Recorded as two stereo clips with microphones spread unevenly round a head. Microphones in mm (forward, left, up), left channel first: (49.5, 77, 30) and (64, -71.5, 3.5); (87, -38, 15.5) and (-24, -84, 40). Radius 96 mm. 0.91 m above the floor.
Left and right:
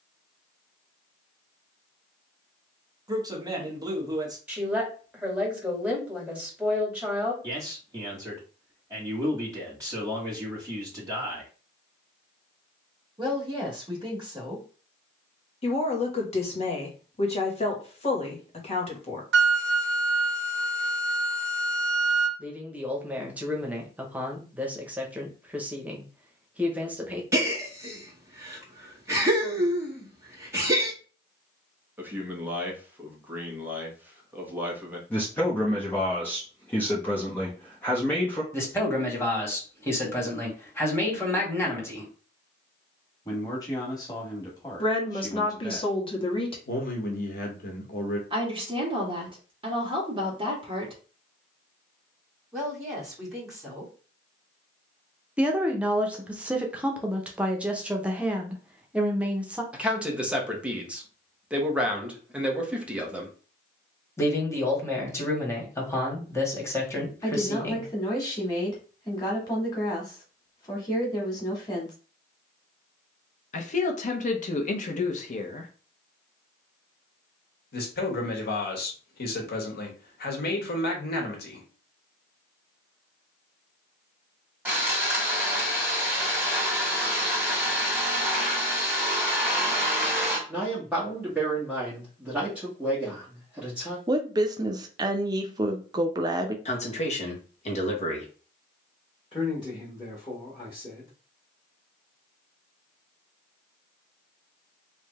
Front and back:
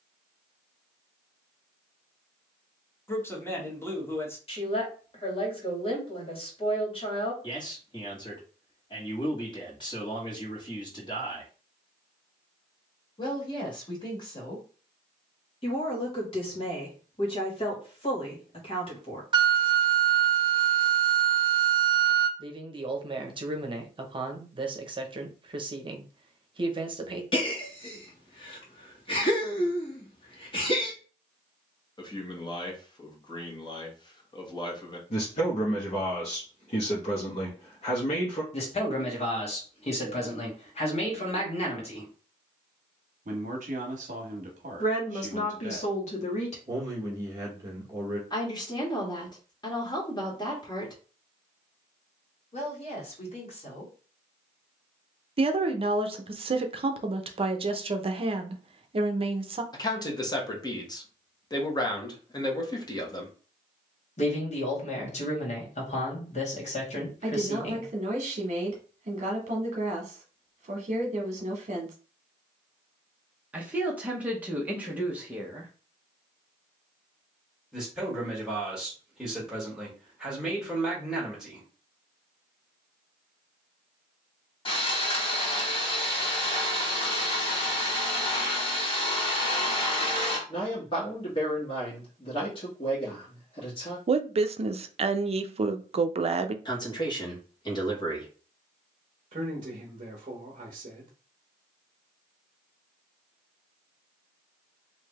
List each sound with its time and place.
3.1 s a man speaking: 35° right, 1.5 m
4.5 s a woman speaking: 5° right, 2 m
7.4 s a man speaking: 15° right, 2 m
13.2 s a woman speaking: 20° right, 1.8 m
15.6 s a woman speaking: 50° left, 1.7 m
19.3 s a flute: 105° right, 0.5 m
22.4 s a man speaking: 135° right, 0.9 m
27.3 s a gasp: 15° right, 1.6 m
32.0 s a man speaking: 15° right, 1.5 m
35.1 s a man speaking: 15° left, 1.2 m
38.5 s a man speaking: 20° left, 1.9 m
43.2 s a man speaking: 170° left, 1.1 m
44.8 s a woman speaking: 40° left, 1.3 m
46.7 s a man speaking: 130° left, 1.1 m
48.3 s a woman speaking: 30° right, 1.6 m
52.5 s a woman speaking: 5° left, 2 m
55.4 s a woman speaking: 145° right, 0.7 m
59.7 s a man speaking: 10° right, 1.3 m
64.2 s a man speaking: 20° left, 1.8 m
67.2 s a woman speaking: 170° left, 1.3 m
73.5 s a man speaking: 115° left, 0.8 m
77.7 s a man speaking: 110° left, 1.3 m
84.7 s sawing: 10° right, 2.5 m
90.5 s a man speaking: 5° right, 1.8 m
94.1 s a woman speaking: 130° right, 0.5 m
96.7 s a man speaking: 55° left, 1.4 m
99.3 s a man speaking: 160° left, 1.0 m